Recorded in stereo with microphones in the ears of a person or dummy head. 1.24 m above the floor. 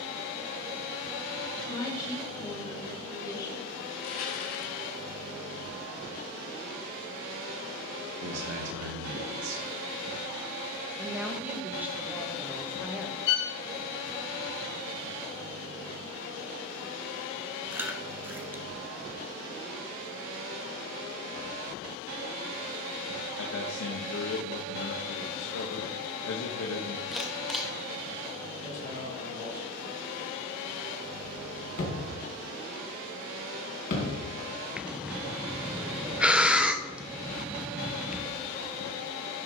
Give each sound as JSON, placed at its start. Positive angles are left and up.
{"t": 1.6, "sound": "a woman speaking", "side_deg": 20, "distance_m": 2.0}
{"t": 3.9, "sound": "crushing", "side_deg": 50, "distance_m": 1.3}
{"t": 8.2, "sound": "a man speaking", "side_deg": -80, "distance_m": 1.1}
{"t": 11.0, "sound": "a woman speaking", "side_deg": -10, "distance_m": 1.3}
{"t": 13.3, "sound": "a violin", "side_deg": 65, "distance_m": 2.5}
{"t": 17.7, "sound": "chewing", "side_deg": -10, "distance_m": 0.6}
{"t": 23.4, "sound": "a man speaking", "side_deg": 75, "distance_m": 1.1}
{"t": 27.1, "sound": "a camera shutter", "side_deg": 0, "distance_m": 0.9}
{"t": 28.6, "sound": "hammering", "side_deg": 50, "distance_m": 2.5}
{"t": 34.8, "sound": "breathing", "side_deg": -5, "distance_m": 0.5}